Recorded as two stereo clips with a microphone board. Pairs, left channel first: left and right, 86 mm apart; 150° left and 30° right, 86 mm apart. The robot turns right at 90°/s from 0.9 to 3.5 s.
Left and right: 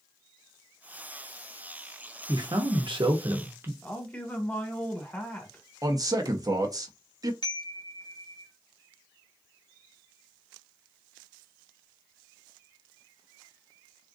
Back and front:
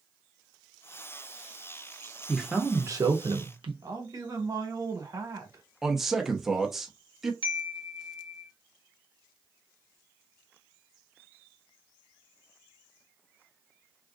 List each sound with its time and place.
2.3 s a man speaking: 135° right, 0.8 m; by 3.7 s 25° right, 0.8 m
3.8 s a man speaking: 15° left, 1.1 m
5.8 s a man speaking: 115° right, 0.9 m
7.4 s a chime: 130° left, 0.9 m